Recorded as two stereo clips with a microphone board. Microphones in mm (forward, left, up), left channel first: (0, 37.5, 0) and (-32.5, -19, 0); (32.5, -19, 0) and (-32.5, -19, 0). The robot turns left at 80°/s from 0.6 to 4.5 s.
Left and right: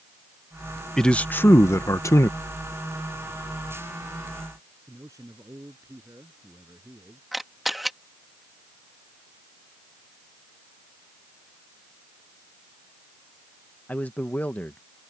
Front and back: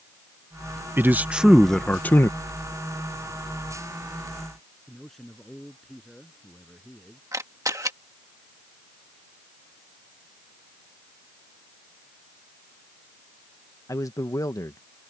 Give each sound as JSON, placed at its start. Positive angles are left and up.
{"t": 1.0, "sound": "a man speaking", "azimuth_deg": 140}
{"t": 4.9, "sound": "a man speaking", "azimuth_deg": -85}
{"t": 7.3, "sound": "a camera shutter", "azimuth_deg": 155}
{"t": 13.9, "sound": "a man speaking", "azimuth_deg": 0}